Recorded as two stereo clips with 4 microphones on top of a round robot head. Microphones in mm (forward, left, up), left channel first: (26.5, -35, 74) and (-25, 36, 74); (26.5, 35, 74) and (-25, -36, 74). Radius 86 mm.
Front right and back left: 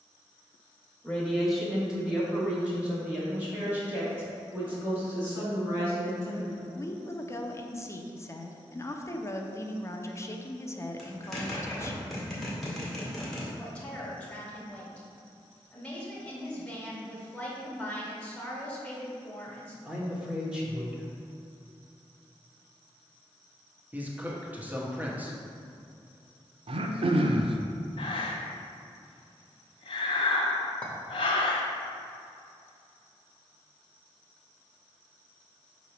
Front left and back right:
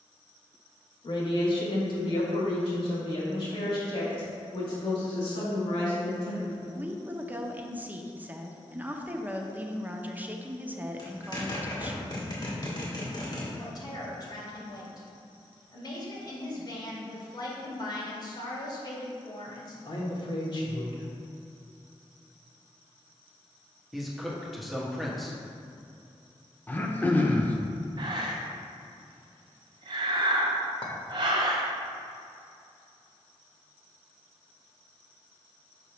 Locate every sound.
1.0 s a woman speaking: 30° left, 1.6 m; by 6.6 s 65° left, 5 m
6.8 s a woman speaking: 70° right, 0.8 m
11.0 s a zipper: 35° left, 2 m
13.6 s a woman speaking: 25° left, 2 m
19.9 s a man speaking: 50° left, 1.7 m
23.9 s a man speaking: 145° left, 1.3 m
26.7 s throat clearing: 125° left, 0.6 m
28.0 s breathing: 85° right, 0.6 m
30.8 s a clink: 25° left, 1.0 m